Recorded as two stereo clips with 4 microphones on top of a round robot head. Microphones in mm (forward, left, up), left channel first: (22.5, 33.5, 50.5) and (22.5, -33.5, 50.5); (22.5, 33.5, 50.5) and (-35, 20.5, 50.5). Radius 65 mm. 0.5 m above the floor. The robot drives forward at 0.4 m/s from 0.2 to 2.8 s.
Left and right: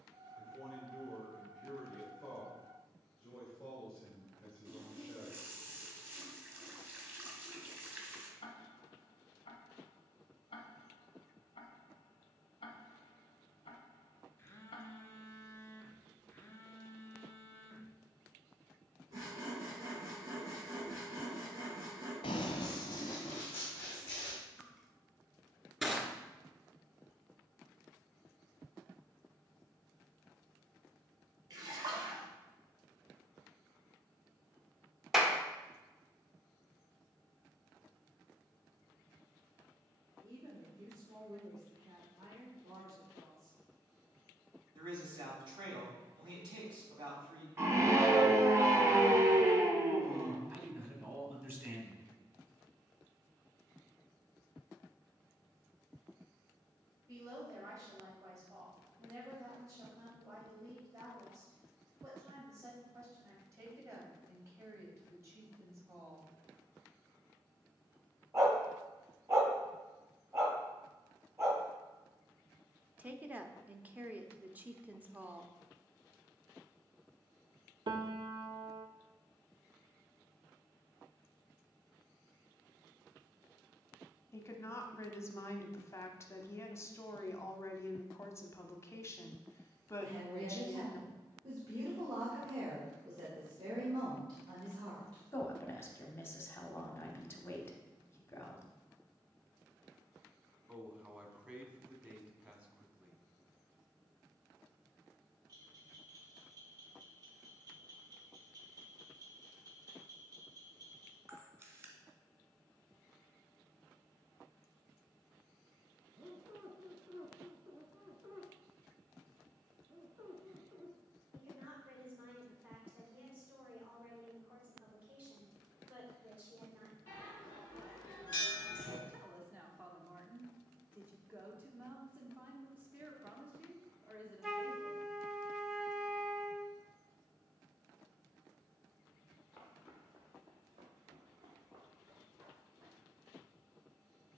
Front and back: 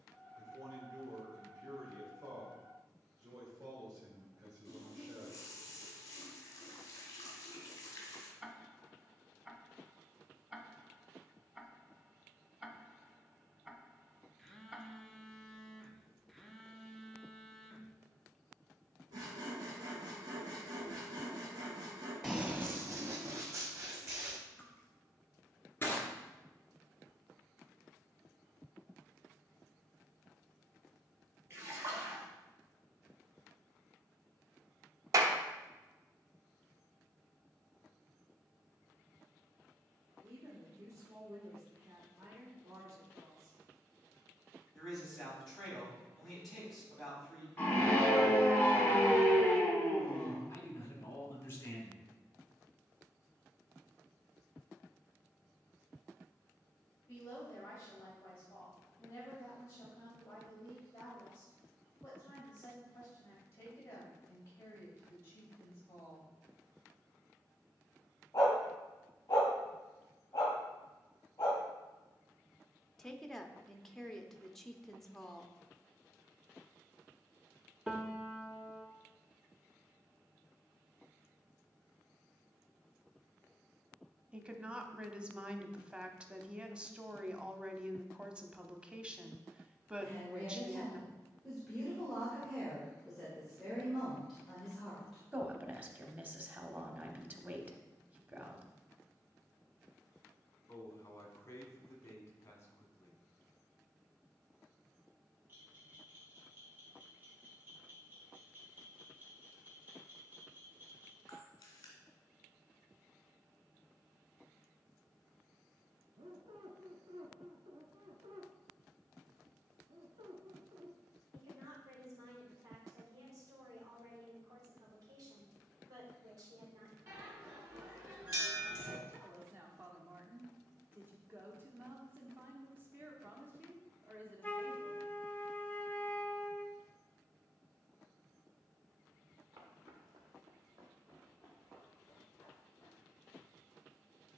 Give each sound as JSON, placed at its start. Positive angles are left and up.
{"t": 0.4, "sound": "a man speaking", "azimuth_deg": 180, "distance_m": 1.3}
{"t": 4.7, "sound": "a running tap", "azimuth_deg": -25, "distance_m": 1.4}
{"t": 8.4, "sound": "ticking", "azimuth_deg": 115, "distance_m": 0.7}
{"t": 14.4, "sound": "a phone buzzing", "azimuth_deg": 100, "distance_m": 0.9}
{"t": 19.1, "sound": "sawing", "azimuth_deg": -140, "distance_m": 2.5}
{"t": 22.2, "sound": "running footsteps", "azimuth_deg": 115, "distance_m": 0.7}
{"t": 24.6, "sound": "crushing", "azimuth_deg": -10, "distance_m": 1.6}
{"t": 31.5, "sound": "a splash", "azimuth_deg": -120, "distance_m": 1.4}
{"t": 35.1, "sound": "a clap", "azimuth_deg": -175, "distance_m": 1.0}
{"t": 40.2, "sound": "a woman speaking", "azimuth_deg": -125, "distance_m": 1.3}
{"t": 44.8, "sound": "a man speaking", "azimuth_deg": -75, "distance_m": 3.5}
{"t": 47.6, "sound": "a scream", "azimuth_deg": -50, "distance_m": 1.6}
{"t": 50.5, "sound": "a man speaking", "azimuth_deg": -35, "distance_m": 2.0}
{"t": 57.1, "sound": "a woman speaking", "azimuth_deg": -45, "distance_m": 2.5}
{"t": 63.5, "sound": "a woman speaking", "azimuth_deg": -40, "distance_m": 2.5}
{"t": 68.3, "sound": "a dog barking", "azimuth_deg": -40, "distance_m": 1.8}
{"t": 73.0, "sound": "a woman speaking", "azimuth_deg": -65, "distance_m": 0.8}
{"t": 77.9, "sound": "a piano", "azimuth_deg": -85, "distance_m": 0.5}
{"t": 84.3, "sound": "a woman speaking", "azimuth_deg": 125, "distance_m": 0.9}
{"t": 90.0, "sound": "a woman speaking", "azimuth_deg": -75, "distance_m": 2.5}
{"t": 95.3, "sound": "a woman speaking", "azimuth_deg": 140, "distance_m": 1.2}
{"t": 100.7, "sound": "a man speaking", "azimuth_deg": -25, "distance_m": 1.5}
{"t": 105.5, "sound": "a bell", "azimuth_deg": -110, "distance_m": 1.8}
{"t": 111.3, "sound": "a camera shutter", "azimuth_deg": -35, "distance_m": 1.2}
{"t": 116.2, "sound": "a squeak", "azimuth_deg": -160, "distance_m": 0.8}
{"t": 121.3, "sound": "a woman speaking", "azimuth_deg": -155, "distance_m": 2.5}
{"t": 127.1, "sound": "a bell", "azimuth_deg": 155, "distance_m": 2.0}
{"t": 129.1, "sound": "a woman speaking", "azimuth_deg": -140, "distance_m": 1.5}
{"t": 134.4, "sound": "a flute", "azimuth_deg": -15, "distance_m": 0.7}
{"t": 139.5, "sound": "footsteps", "azimuth_deg": 170, "distance_m": 1.6}